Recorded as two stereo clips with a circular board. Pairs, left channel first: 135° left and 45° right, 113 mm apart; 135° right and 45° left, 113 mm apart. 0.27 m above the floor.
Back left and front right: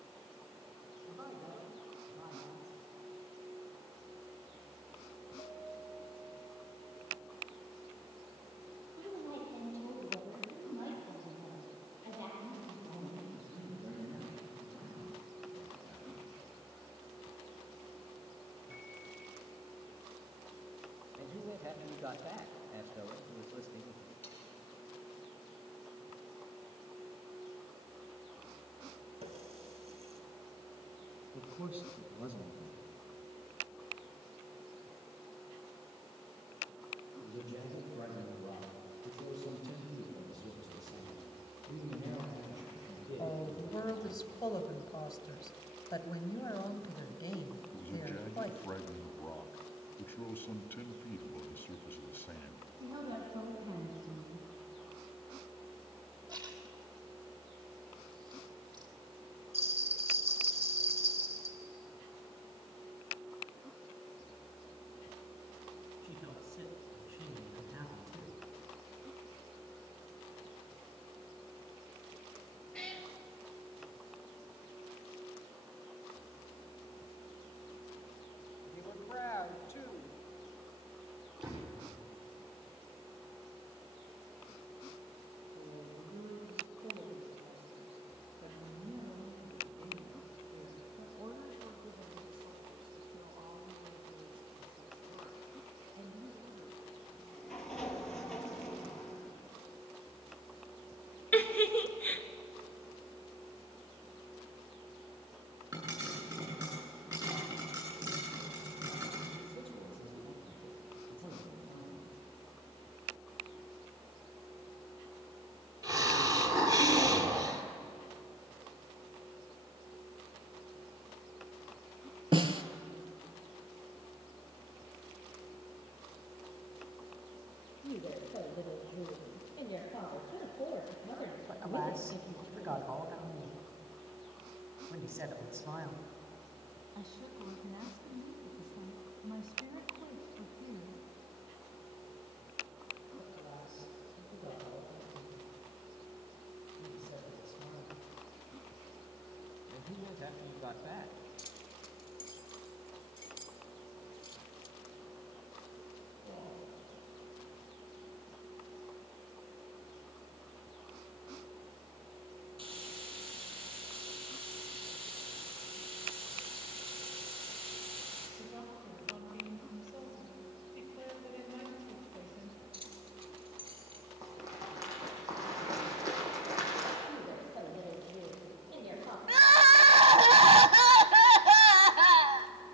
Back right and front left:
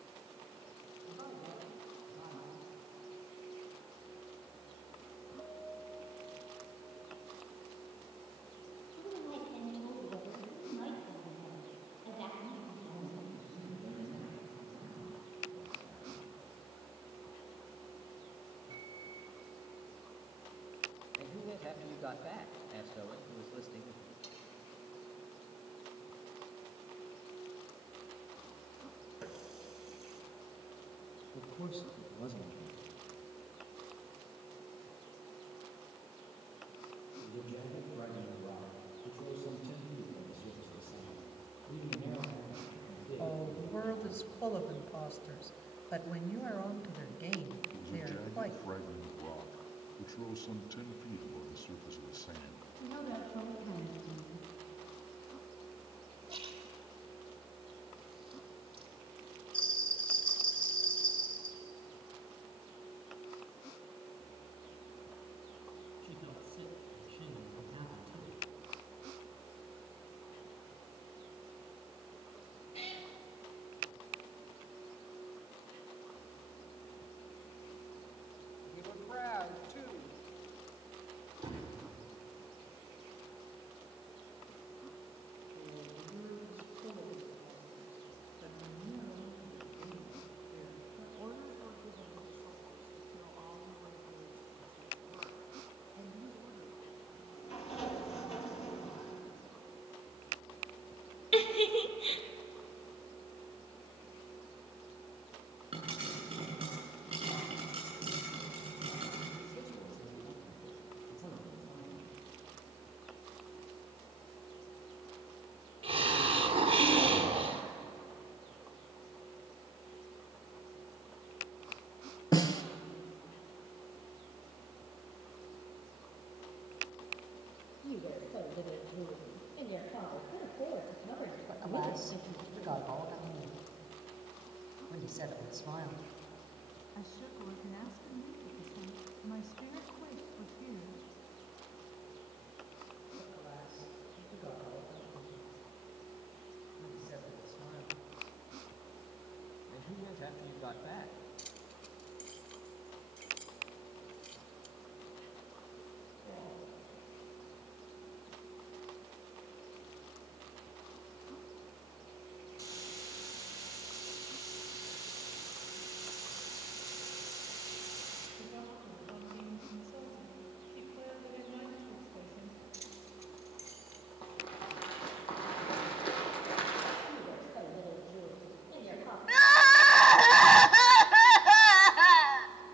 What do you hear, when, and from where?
1.1 s a man speaking: 10° left, 2.5 m
5.4 s a piano: 155° right, 2.5 m
9.0 s a woman speaking: 110° right, 8.5 m
12.4 s a man speaking: 25° right, 7 m
18.7 s a microwave: 20° left, 1.4 m
21.1 s a man speaking: 25° right, 1.5 m
24.2 s sawing: 155° right, 6 m
29.2 s a running tap: 40° right, 2 m
31.3 s a man speaking: 120° right, 2 m
37.2 s a man speaking: 100° right, 5 m
43.2 s a woman speaking: 165° left, 1.6 m
47.7 s a man speaking: 165° right, 1.2 m
52.8 s a woman speaking: 90° right, 2.5 m
56.3 s a splash: 5° left, 1.9 m
59.5 s a bell: 55° right, 2.5 m
66.0 s a man speaking: 15° left, 3.5 m
72.7 s a cat meowing: 145° right, 2.5 m
78.6 s a woman speaking: straight behind, 1.5 m
81.4 s a door slam: 5° right, 8.5 m
85.5 s a woman speaking: 25° right, 5 m
91.2 s a woman speaking: 25° right, 2 m
97.1 s a sliding door: 140° right, 2 m
101.3 s a giggle: 150° right, 1.3 m
105.7 s a pop: 10° left, 9.5 m
109.4 s a man speaking: 85° right, 8 m
115.8 s a hiss: 10° left, 2 m
122.3 s a snare drum: 85° right, 1.4 m
127.8 s a woman speaking: 175° right, 5.5 m
131.5 s a man speaking: 15° left, 2 m
136.9 s a woman speaking: 90° right, 1.8 m
143.2 s a man speaking: 60° right, 5 m
149.7 s a man speaking: 95° right, 1.9 m
151.4 s keys jangling: 150° left, 1.1 m
156.2 s a man speaking: 70° right, 6 m
162.6 s frying: 80° right, 5 m
168.4 s a woman speaking: 5° left, 5 m
172.7 s keys jangling: 15° right, 2.5 m
174.2 s a rattle: 105° right, 5.5 m
177.1 s a woman speaking: 85° right, 8 m
179.3 s crying: 55° right, 0.5 m